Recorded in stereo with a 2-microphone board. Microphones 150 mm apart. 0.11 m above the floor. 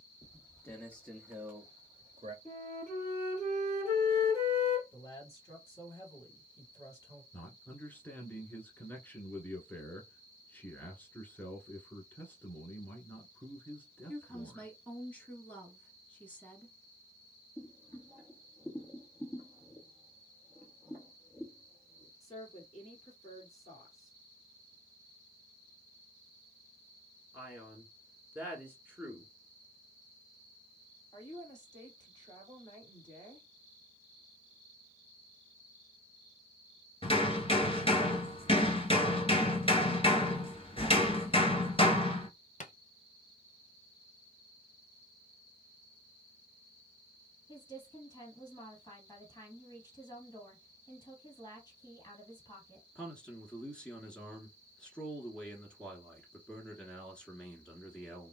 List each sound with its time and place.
0.2 s footsteps: 25° left (ahead or behind), 1.3 m; by 2.4 s 45° right (ahead or behind), 1.0 m
2.5 s a flute: 25° left (ahead or behind), 2 m
4.9 s a man speaking: 25° left (ahead or behind), 2.5 m
7.3 s a man speaking: 10° left (ahead or behind), 1.4 m
14.1 s a woman speaking: 10° left (ahead or behind), 1.4 m
17.6 s boiling: 10° left (ahead or behind), 1.3 m
22.2 s a woman speaking: 20° left (ahead or behind), 1.7 m
27.3 s a man speaking: 15° right (ahead or behind), 1.1 m
31.1 s a woman speaking: 25° left (ahead or behind), 2 m
37.0 s hammering: 40° left (ahead or behind), 1.1 m
42.6 s tapping: 60° left (ahead or behind), 0.7 m
47.5 s a woman speaking: 25° left (ahead or behind), 2 m
53.0 s a man speaking: 5° left (ahead or behind), 1.1 m